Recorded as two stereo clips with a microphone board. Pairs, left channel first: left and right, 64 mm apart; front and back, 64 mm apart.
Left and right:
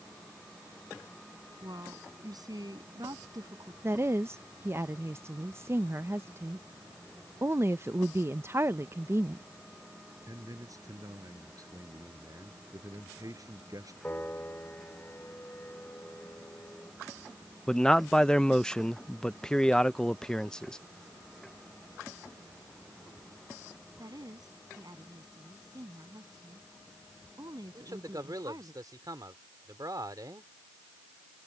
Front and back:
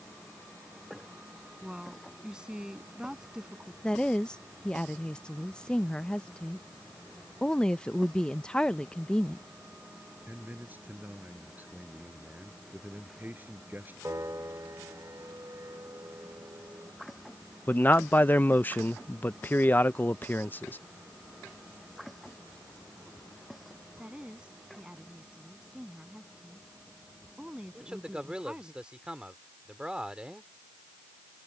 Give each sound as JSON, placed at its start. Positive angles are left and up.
{"t": 1.6, "sound": "a woman speaking", "azimuth_deg": -100}
{"t": 3.8, "sound": "a woman speaking", "azimuth_deg": -70}
{"t": 10.3, "sound": "a man speaking", "azimuth_deg": -115}
{"t": 14.0, "sound": "a piano", "azimuth_deg": 145}
{"t": 17.7, "sound": "a man speaking", "azimuth_deg": 25}
{"t": 24.0, "sound": "a woman speaking", "azimuth_deg": -100}
{"t": 27.7, "sound": "a man speaking", "azimuth_deg": -105}